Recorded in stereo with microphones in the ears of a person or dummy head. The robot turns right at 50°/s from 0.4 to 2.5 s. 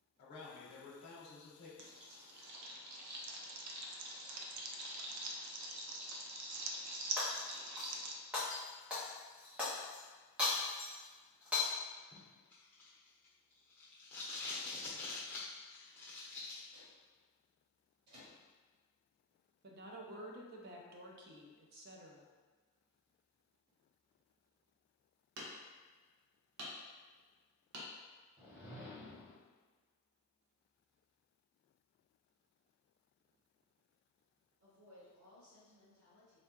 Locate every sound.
0.2 s a man speaking: 50° left, 1.4 m; by 1.7 s 115° left, 1.4 m
1.8 s frying: 50° right (ahead or behind), 0.7 m; by 8.2 s 80° right, 0.7 m
7.2 s breaking glass: centre (ahead or behind), 0.7 m
12.1 s tape being pulled: 15° left (ahead or behind), 1.2 m
16.7 s a microwave: 60° right (ahead or behind), 1.6 m
19.6 s a woman speaking: 60° right (ahead or behind), 0.7 m
25.4 s hammering: 75° right (ahead or behind), 0.8 m
28.4 s a whoosh: 15° right (ahead or behind), 1.0 m
34.6 s a woman speaking: 65° right (ahead or behind), 1.8 m